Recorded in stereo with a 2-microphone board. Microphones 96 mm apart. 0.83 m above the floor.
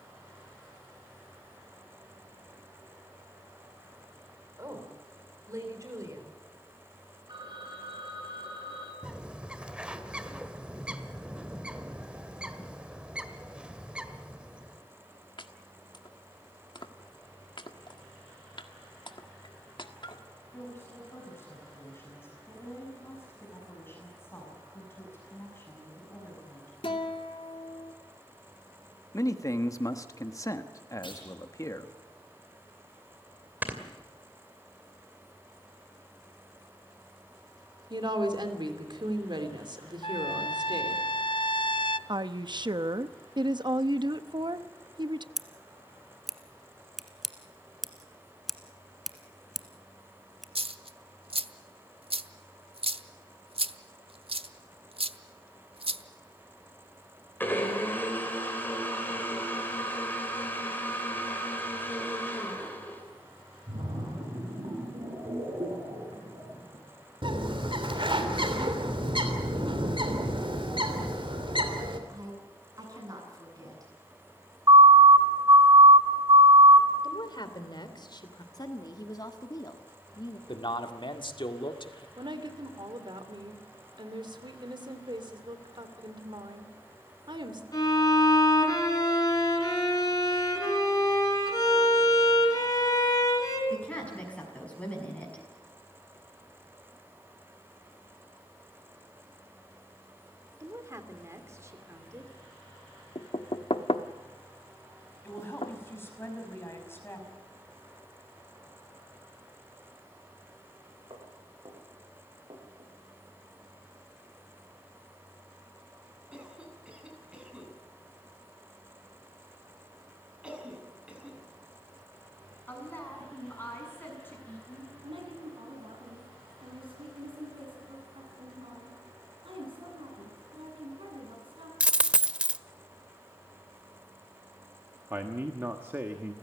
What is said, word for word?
Oh, Lady Julia. Many things must consent, as will appear. He had always envied the cooing readiness of the hero on stage. Are you sure it is all you do it for? He returned. Suddenly, he was off the wheel. The knot of men still looked. When I get them all about me, and their sweet, innocent faces look up into mine, I am... We can't mix up those women in it. And what happened next? She prompted. It will help me through splendidly, I expect. A lad whom I sent to Eden, making him all about him, and the sweetness and face of his husband mine. I am so happy that I can hardly well stop. I need not say he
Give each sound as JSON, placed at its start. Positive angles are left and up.
{"t": 4.6, "sound": "a woman speaking", "side_deg": -35, "distance_m": 3.5}
{"t": 7.3, "sound": "a phone ringing", "side_deg": -50, "distance_m": 6.0}
{"t": 9.0, "sound": "a bird", "side_deg": -10, "distance_m": 1.3}
{"t": 15.4, "sound": "chopping", "side_deg": 55, "distance_m": 1.7}
{"t": 20.5, "sound": "a woman speaking", "side_deg": 25, "distance_m": 7.0}
{"t": 26.8, "sound": "a guitar", "side_deg": 70, "distance_m": 2.0}
{"t": 29.1, "sound": "a man speaking", "side_deg": 35, "distance_m": 1.3}
{"t": 31.0, "sound": "a clunk", "side_deg": 55, "distance_m": 7.5}
{"t": 33.6, "sound": "snoring", "side_deg": -20, "distance_m": 2.5}
{"t": 37.9, "sound": "a woman speaking", "side_deg": -50, "distance_m": 3.0}
{"t": 40.0, "sound": "a trumpet", "side_deg": 60, "distance_m": 0.6}
{"t": 42.1, "sound": "a woman speaking", "side_deg": -50, "distance_m": 0.8}
{"t": 45.4, "sound": "scissors", "side_deg": 0, "distance_m": 1.4}
{"t": 50.5, "sound": "a dropped coin", "side_deg": -75, "distance_m": 1.1}
{"t": 57.4, "sound": "a blender", "side_deg": 20, "distance_m": 4.5}
{"t": 63.7, "sound": "a splash", "side_deg": -75, "distance_m": 8.5}
{"t": 67.2, "sound": "a bird", "side_deg": -60, "distance_m": 3.0}
{"t": 72.1, "sound": "a woman speaking", "side_deg": -40, "distance_m": 9.0}
{"t": 74.7, "sound": "a siren", "side_deg": -40, "distance_m": 4.5}
{"t": 77.0, "sound": "a woman speaking", "side_deg": 50, "distance_m": 3.0}
{"t": 78.5, "sound": "a woman speaking", "side_deg": 45, "distance_m": 1.4}
{"t": 80.5, "sound": "a man speaking", "side_deg": 60, "distance_m": 1.9}
{"t": 82.2, "sound": "a woman speaking", "side_deg": -55, "distance_m": 2.5}
{"t": 87.7, "sound": "a violin", "side_deg": 40, "distance_m": 4.5}
{"t": 93.7, "sound": "a woman speaking", "side_deg": 15, "distance_m": 5.5}
{"t": 100.6, "sound": "a woman speaking", "side_deg": -30, "distance_m": 2.5}
{"t": 103.2, "sound": "knocking", "side_deg": 80, "distance_m": 0.9}
{"t": 105.2, "sound": "a woman speaking", "side_deg": 25, "distance_m": 5.5}
{"t": 111.1, "sound": "footsteps", "side_deg": -60, "distance_m": 8.0}
{"t": 116.3, "sound": "a cough", "side_deg": -10, "distance_m": 7.5}
{"t": 122.7, "sound": "a woman speaking", "side_deg": 20, "distance_m": 6.5}
{"t": 125.0, "sound": "a woman speaking", "side_deg": -65, "distance_m": 8.5}
{"t": 131.8, "sound": "a dropped coin", "side_deg": -15, "distance_m": 0.6}
{"t": 135.1, "sound": "a man speaking", "side_deg": -25, "distance_m": 1.3}